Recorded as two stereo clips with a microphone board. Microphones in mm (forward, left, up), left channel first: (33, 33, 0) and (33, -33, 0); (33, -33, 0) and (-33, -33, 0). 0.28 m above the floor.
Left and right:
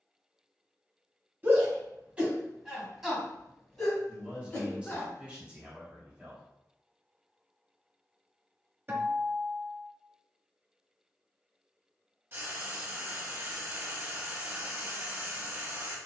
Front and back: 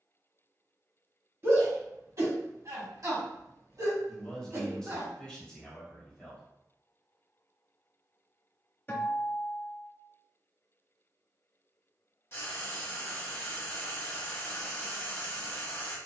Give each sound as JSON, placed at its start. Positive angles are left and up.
{"t": 1.4, "sound": "a shout", "azimuth_deg": -140, "distance_m": 1.8}
{"t": 4.1, "sound": "a man speaking", "azimuth_deg": -55, "distance_m": 1.4}
{"t": 8.9, "sound": "a guitar", "azimuth_deg": -45, "distance_m": 1.0}
{"t": 12.3, "sound": "frying", "azimuth_deg": -45, "distance_m": 0.9}